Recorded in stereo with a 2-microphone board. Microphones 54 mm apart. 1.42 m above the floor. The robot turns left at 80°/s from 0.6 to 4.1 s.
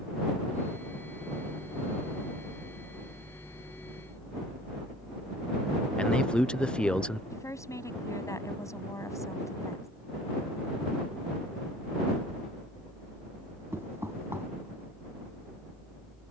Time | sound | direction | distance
6.0 | a man speaking | 20° left (ahead or behind) | ?
7.3 | a woman speaking | 70° left (ahead or behind) | ?
13.7 | knocking | 50° right (ahead or behind) | ?